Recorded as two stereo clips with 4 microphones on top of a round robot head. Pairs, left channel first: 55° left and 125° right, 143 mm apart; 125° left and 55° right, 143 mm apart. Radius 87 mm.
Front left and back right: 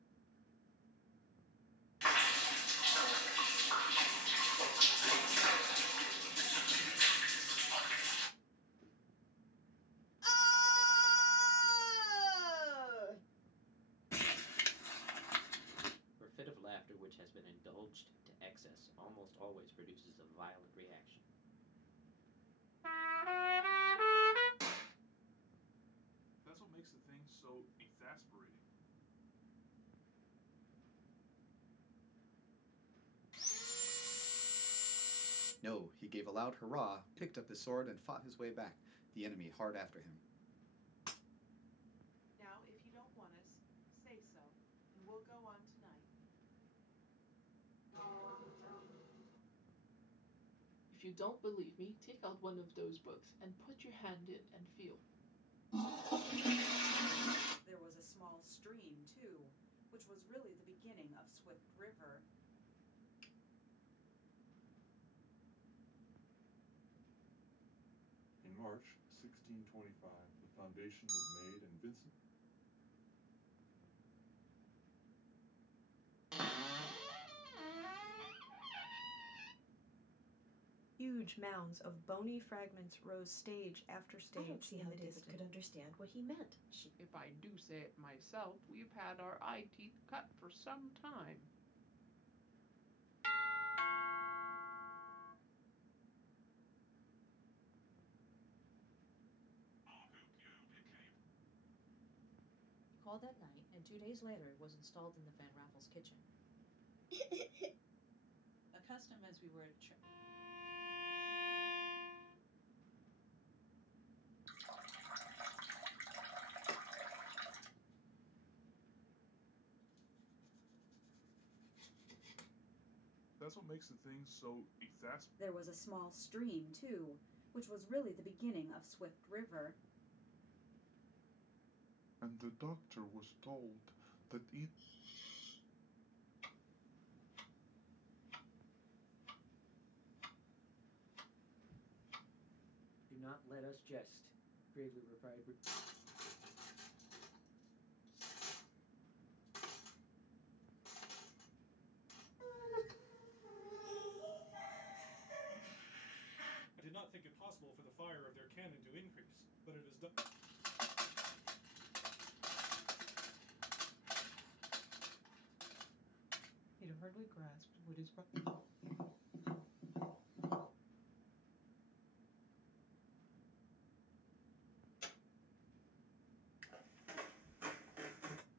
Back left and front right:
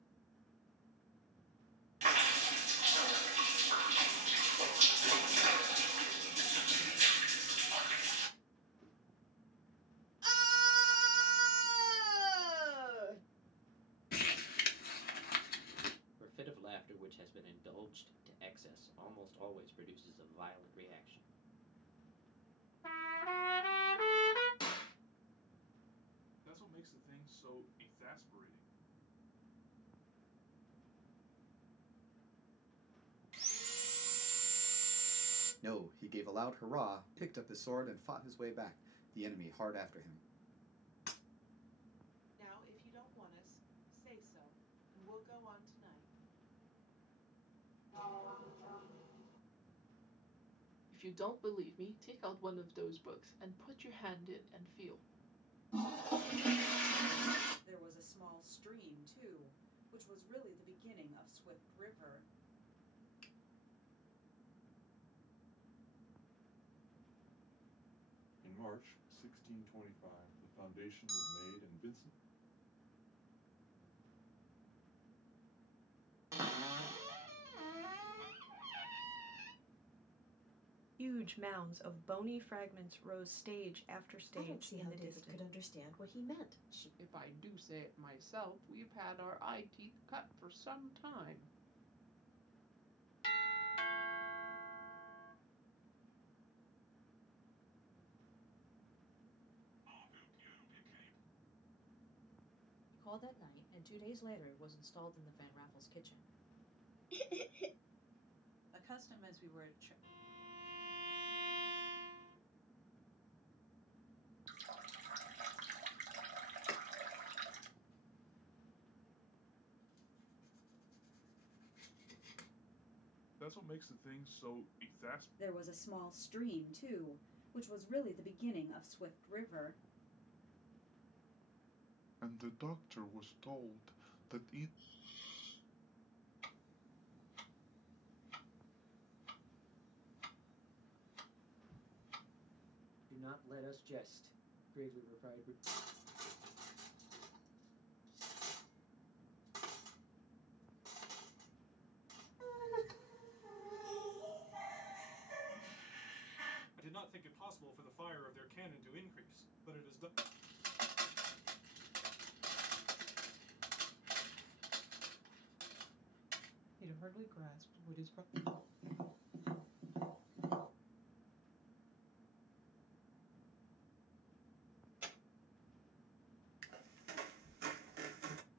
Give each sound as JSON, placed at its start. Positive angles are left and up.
{"t": 2.0, "sound": "dripping", "azimuth_deg": -30, "distance_m": 1.6}
{"t": 8.8, "sound": "a zipper", "azimuth_deg": -30, "distance_m": 1.3}
{"t": 10.2, "sound": "a scream", "azimuth_deg": -5, "distance_m": 1.1}
{"t": 14.1, "sound": "crumpling", "azimuth_deg": 125, "distance_m": 0.6}
{"t": 16.2, "sound": "a man speaking", "azimuth_deg": -75, "distance_m": 0.7}
{"t": 22.8, "sound": "a trumpet", "azimuth_deg": 170, "distance_m": 1.3}
{"t": 24.6, "sound": "a gunshot", "azimuth_deg": 175, "distance_m": 0.8}
{"t": 26.4, "sound": "a man speaking", "azimuth_deg": -20, "distance_m": 1.7}
{"t": 33.3, "sound": "sawing", "azimuth_deg": -10, "distance_m": 0.7}
{"t": 35.6, "sound": "a man speaking", "azimuth_deg": -35, "distance_m": 0.7}
{"t": 41.1, "sound": "breaking glass", "azimuth_deg": 120, "distance_m": 1.1}
{"t": 42.4, "sound": "a woman speaking", "azimuth_deg": -20, "distance_m": 1.7}
{"t": 47.9, "sound": "a sliding door", "azimuth_deg": 65, "distance_m": 0.9}
{"t": 50.9, "sound": "a woman speaking", "azimuth_deg": 35, "distance_m": 1.1}
{"t": 55.7, "sound": "a toilet flushing", "azimuth_deg": 55, "distance_m": 1.2}
{"t": 57.6, "sound": "a woman speaking", "azimuth_deg": -10, "distance_m": 1.6}
{"t": 63.2, "sound": "a finger snap", "azimuth_deg": 45, "distance_m": 1.7}
{"t": 68.4, "sound": "a man speaking", "azimuth_deg": 90, "distance_m": 1.1}
{"t": 71.1, "sound": "a bell", "azimuth_deg": -150, "distance_m": 1.0}
{"t": 76.3, "sound": "a cupboard door", "azimuth_deg": -50, "distance_m": 0.9}
{"t": 81.0, "sound": "a woman speaking", "azimuth_deg": 5, "distance_m": 0.6}
{"t": 84.4, "sound": "a woman speaking", "azimuth_deg": 165, "distance_m": 1.1}
{"t": 87.0, "sound": "a woman speaking", "azimuth_deg": -50, "distance_m": 0.6}
{"t": 93.2, "sound": "a doorbell", "azimuth_deg": 120, "distance_m": 1.2}
{"t": 99.9, "sound": "whispering", "azimuth_deg": -45, "distance_m": 0.9}
{"t": 102.9, "sound": "a woman speaking", "azimuth_deg": 90, "distance_m": 0.7}
{"t": 107.1, "sound": "laughter", "azimuth_deg": -160, "distance_m": 0.7}
{"t": 108.7, "sound": "a woman speaking", "azimuth_deg": -110, "distance_m": 1.1}
{"t": 110.0, "sound": "a violin", "azimuth_deg": 135, "distance_m": 1.5}
{"t": 114.5, "sound": "a running tap", "azimuth_deg": -55, "distance_m": 0.8}
{"t": 116.7, "sound": "chopping", "azimuth_deg": 105, "distance_m": 0.8}
{"t": 123.4, "sound": "a man speaking", "azimuth_deg": 70, "distance_m": 0.6}
{"t": 125.4, "sound": "a woman speaking", "azimuth_deg": 115, "distance_m": 0.8}
{"t": 132.2, "sound": "a man speaking", "azimuth_deg": -140, "distance_m": 0.6}
{"t": 134.8, "sound": "a hiss", "azimuth_deg": 45, "distance_m": 1.5}
{"t": 136.4, "sound": "ticking", "azimuth_deg": 45, "distance_m": 1.7}
{"t": 143.1, "sound": "a man speaking", "azimuth_deg": -15, "distance_m": 0.8}
{"t": 145.6, "sound": "cutlery clinking", "azimuth_deg": 10, "distance_m": 1.0}
{"t": 152.4, "sound": "laughter", "azimuth_deg": 40, "distance_m": 1.7}
{"t": 156.8, "sound": "a man speaking", "azimuth_deg": 45, "distance_m": 1.8}
{"t": 160.2, "sound": "a dropped coin", "azimuth_deg": -25, "distance_m": 1.2}
{"t": 166.8, "sound": "a woman speaking", "azimuth_deg": -5, "distance_m": 0.7}
{"t": 168.3, "sound": "tapping", "azimuth_deg": -5, "distance_m": 0.7}
{"t": 175.0, "sound": "tearing paper", "azimuth_deg": 25, "distance_m": 1.0}
{"t": 176.6, "sound": "a squeak", "azimuth_deg": -45, "distance_m": 0.5}